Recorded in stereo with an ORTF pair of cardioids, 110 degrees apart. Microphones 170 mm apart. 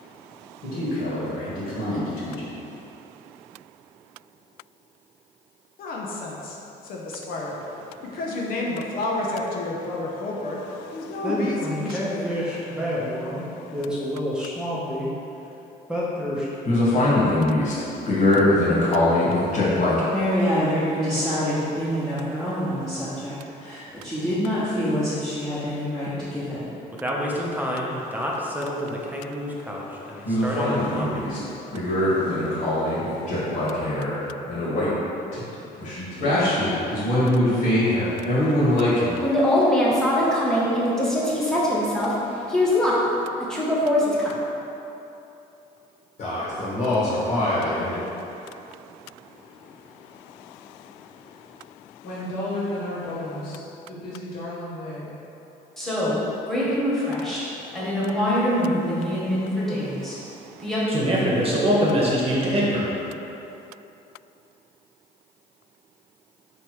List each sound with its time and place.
0.6 s a man speaking: 65° left, 1.6 m
5.8 s a woman speaking: 60° left, 0.6 m
11.2 s a man speaking: 5° right, 0.7 m
16.6 s a man speaking: 45° left, 1.5 m
20.1 s a woman speaking: straight ahead, 1.0 m
26.9 s a man speaking: 10° right, 0.6 m
30.2 s a man speaking: 55° left, 1.5 m
36.2 s a man speaking: 65° left, 1.7 m
39.2 s a woman speaking: 5° left, 0.7 m
46.2 s a man speaking: 50° left, 1.3 m
52.0 s a woman speaking: 65° left, 1.6 m
55.8 s a woman speaking: straight ahead, 1.4 m
60.9 s a man speaking: 35° right, 1.0 m